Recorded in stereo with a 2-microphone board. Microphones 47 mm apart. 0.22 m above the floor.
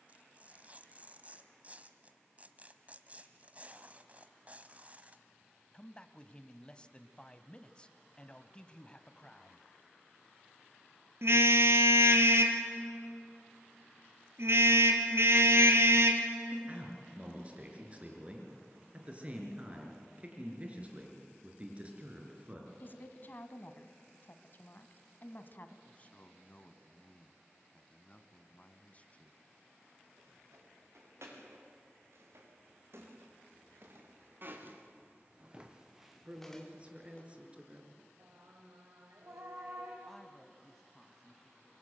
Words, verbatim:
Come back with him in less than five minutes, and I'll give you half a crown. Mumbled Stacy sleepily, at the same time kicking viciously with the disturbed foot. He's a good child than ever, said Butcher Mark, and must have it. You shall know it in me. Have enough of my mischief. Her life is her answer to them. I wrote Miss Thompson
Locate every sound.
0.1 s tearing paper: 30° right (ahead or behind), 1.1 m
5.7 s a man speaking: 20° left (ahead or behind), 1.1 m
11.2 s a car horn: 65° right (ahead or behind), 2.5 m
16.5 s a man speaking: 25° right (ahead or behind), 4 m
22.8 s a woman speaking: 45° left (ahead or behind), 1.7 m
25.9 s a man speaking: 30° left (ahead or behind), 1.6 m
30.0 s footsteps: 75° right (ahead or behind), 9.5 m; by 37.2 s 30° left (ahead or behind), 3 m
36.2 s a woman speaking: 25° right (ahead or behind), 3.5 m
38.2 s singing: 80° right, 8 m
40.1 s a woman speaking: centre (ahead or behind), 1.4 m